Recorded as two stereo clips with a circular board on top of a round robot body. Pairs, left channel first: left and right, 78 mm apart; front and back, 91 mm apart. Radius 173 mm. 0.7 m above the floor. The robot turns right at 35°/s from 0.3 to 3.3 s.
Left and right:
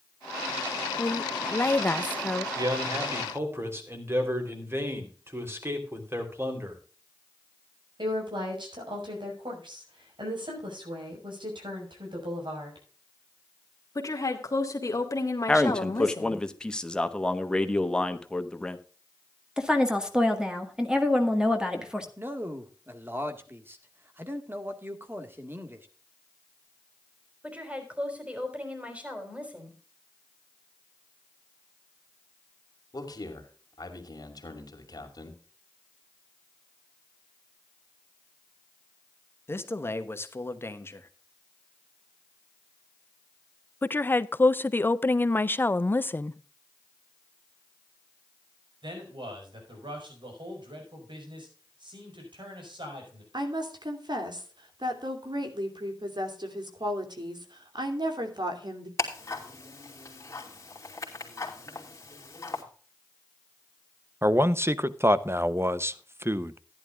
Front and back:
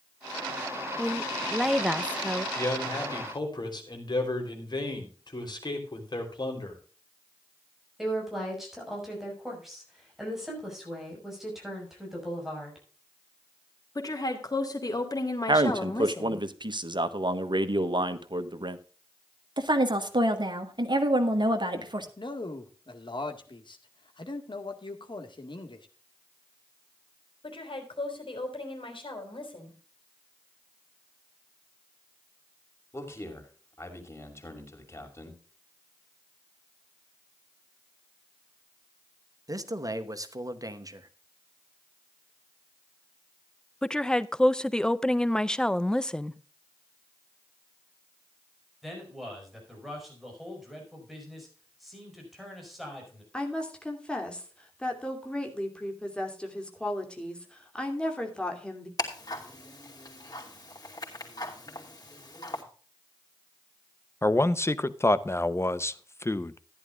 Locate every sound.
1.0 s a woman speaking: 80° left, 1.0 m; by 2.5 s 135° left, 1.0 m
2.5 s a man speaking: 60° right, 3.5 m; by 6.8 s 35° right, 3.5 m
8.0 s a woman speaking: 95° right, 6.5 m
13.9 s a woman speaking: 45° left, 2 m
15.5 s a man speaking: 170° left, 1.3 m
19.6 s a woman speaking: 170° right, 1.7 m
22.2 s a man speaking: 30° right, 1.9 m
27.4 s a woman speaking: 15° right, 4 m
32.9 s a man speaking: 60° left, 3 m
39.5 s a man speaking: 140° left, 1.4 m
43.8 s a woman speaking: 75° left, 0.8 m
48.8 s a man speaking: 90° right, 5 m
53.3 s a woman speaking: 80° right, 3 m
59.0 s ticking: 40° left, 3 m
64.2 s a man speaking: 50° right, 0.9 m